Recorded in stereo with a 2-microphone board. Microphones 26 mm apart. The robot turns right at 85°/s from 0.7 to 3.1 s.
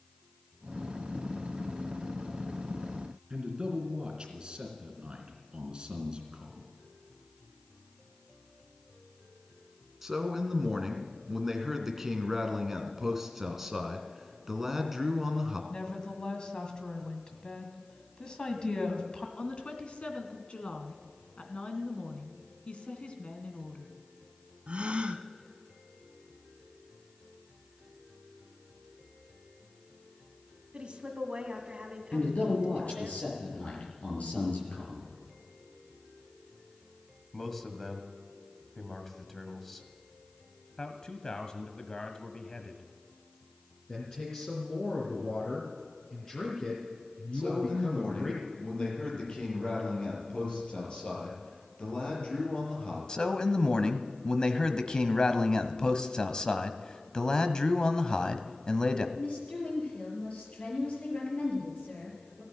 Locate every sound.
3.3 s a man speaking: 35° right (ahead or behind), 3 m
10.0 s a man speaking: 10° right (ahead or behind), 2 m
15.7 s a woman speaking: 35° left (ahead or behind), 2 m
19.4 s a woman speaking: 50° left (ahead or behind), 2.0 m
24.7 s a gasp: 55° right (ahead or behind), 0.9 m
30.7 s a woman speaking: 45° right (ahead or behind), 2.0 m
32.1 s a man speaking: 70° left (ahead or behind), 5.5 m
37.3 s a man speaking: 5° left (ahead or behind), 1.7 m
40.8 s a man speaking: 30° left (ahead or behind), 1.1 m
43.9 s a man speaking: 30° left (ahead or behind), 3 m
47.3 s a man speaking: 50° left (ahead or behind), 5.5 m
53.1 s a man speaking: 30° left (ahead or behind), 1.0 m
59.2 s a woman speaking: 70° left (ahead or behind), 5 m